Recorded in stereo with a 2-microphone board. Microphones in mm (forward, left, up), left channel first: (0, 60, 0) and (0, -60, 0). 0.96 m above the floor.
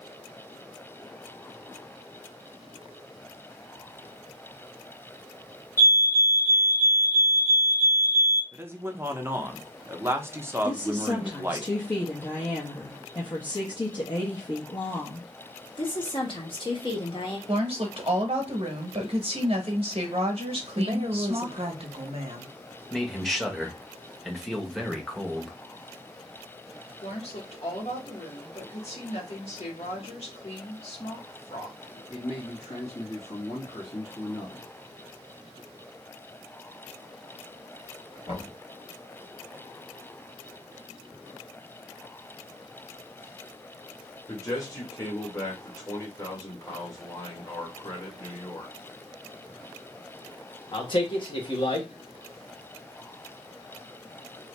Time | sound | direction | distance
5.8 | a fire alarm | 20° left (ahead or behind) | 1.3 m
8.5 | a man speaking | 20° right (ahead or behind) | 0.6 m
10.6 | a woman speaking | 45° left (ahead or behind) | 1.1 m
15.8 | a woman speaking | 45° left (ahead or behind) | 1.3 m
17.5 | a woman speaking | 50° right (ahead or behind) | 1.1 m
20.8 | a woman speaking | 55° right (ahead or behind) | 0.8 m
22.9 | a man speaking | centre (ahead or behind) | 1.0 m
27.0 | a woman speaking | 60° left (ahead or behind) | 1.7 m
32.1 | a man speaking | 70° left (ahead or behind) | 1.7 m
38.3 | knocking | 75° left (ahead or behind) | 1.6 m
44.3 | a man speaking | 30° left (ahead or behind) | 1.4 m
50.7 | a man speaking | 45° left (ahead or behind) | 1.4 m